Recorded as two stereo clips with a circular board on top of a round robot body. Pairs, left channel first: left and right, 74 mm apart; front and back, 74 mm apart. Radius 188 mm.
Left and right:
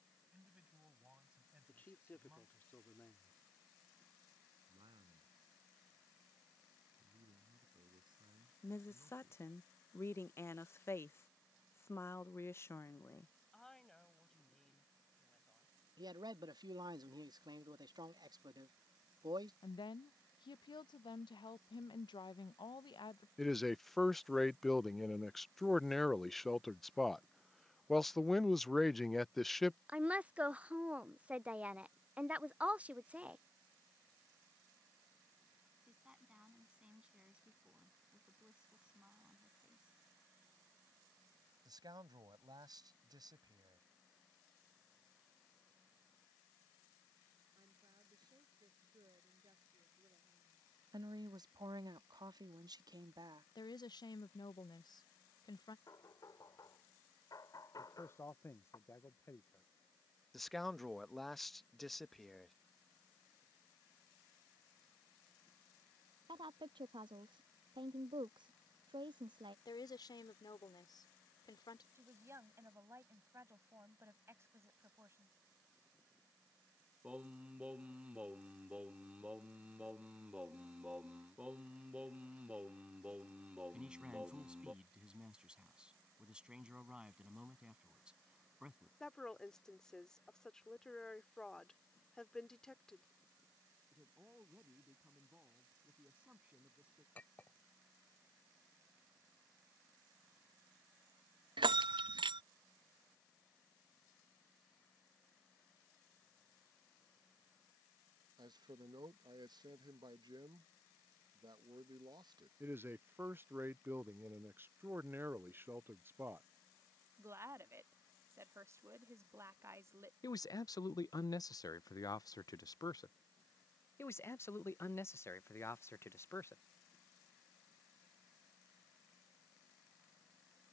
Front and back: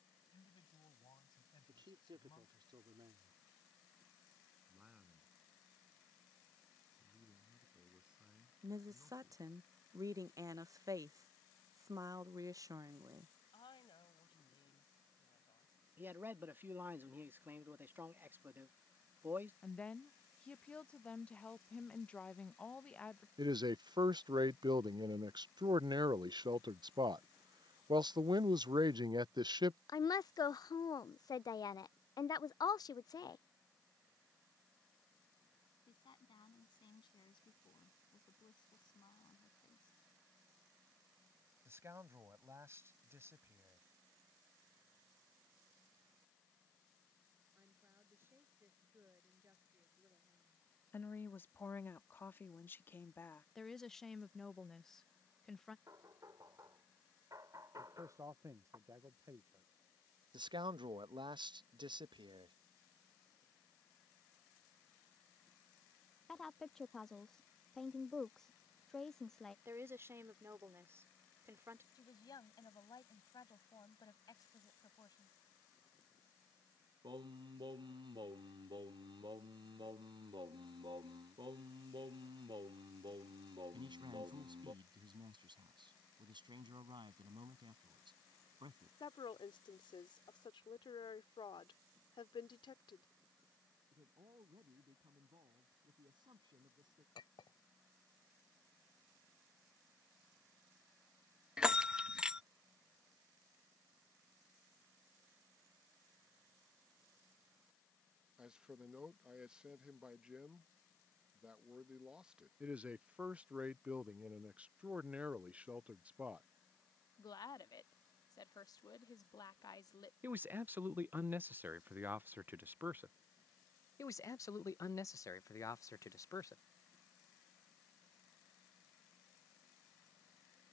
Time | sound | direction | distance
0.3 | a man speaking | 15° right | ?
1.7 | a man speaking | 160° left | ?
4.7 | a man speaking | 100° right | ?
8.6 | a woman speaking | 145° left | ?
13.5 | a woman speaking | 5° left | ?
16.0 | a man speaking | 115° right | ?
19.6 | a woman speaking | 75° left | ?
23.4 | a man speaking | straight behind | ?
29.9 | a woman speaking | 20° right | ?
35.9 | a woman speaking | 15° right | ?
41.6 | a man speaking | 120° right | ?
47.5 | a woman speaking | 120° right | ?
50.9 | a woman speaking | 60° right | ?
53.5 | a woman speaking | 85° left | ?
55.9 | knocking | 135° left | ?
57.8 | a man speaking | 140° left | ?
60.3 | a man speaking | straight behind | ?
66.3 | a woman speaking | 85° right | ?
69.7 | a woman speaking | 120° left | ?
72.0 | a woman speaking | 35° right | ?
77.0 | singing | 165° right | ?
83.7 | a man speaking | 170° right | ?
89.0 | a woman speaking | 10° left | ?
93.9 | a man speaking | 160° right | ?
97.2 | a clink | 20° left | ?
101.6 | a bell | 100° right | ?
108.4 | a man speaking | 100° right | ?
112.6 | a man speaking | 120° right | ?
117.2 | a woman speaking | 35° right | ?
120.2 | a man speaking | 120° left | ?
124.0 | a man speaking | 40° left | ?